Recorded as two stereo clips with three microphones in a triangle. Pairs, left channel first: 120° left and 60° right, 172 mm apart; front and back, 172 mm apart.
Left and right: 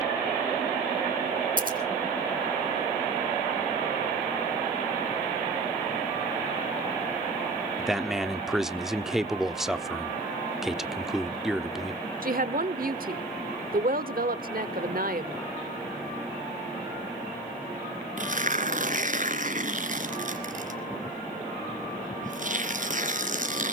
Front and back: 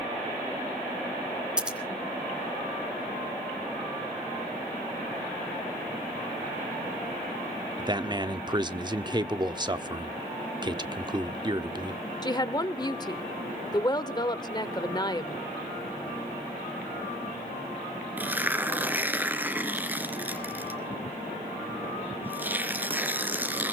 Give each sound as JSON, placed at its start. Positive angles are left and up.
{"t": 1.6, "sound": "scissors", "azimuth_deg": -95, "distance_m": 3.0}
{"t": 7.8, "sound": "a man speaking", "azimuth_deg": -145, "distance_m": 0.8}
{"t": 12.2, "sound": "a woman speaking", "azimuth_deg": -60, "distance_m": 1.1}
{"t": 18.2, "sound": "tearing paper", "azimuth_deg": -100, "distance_m": 2.0}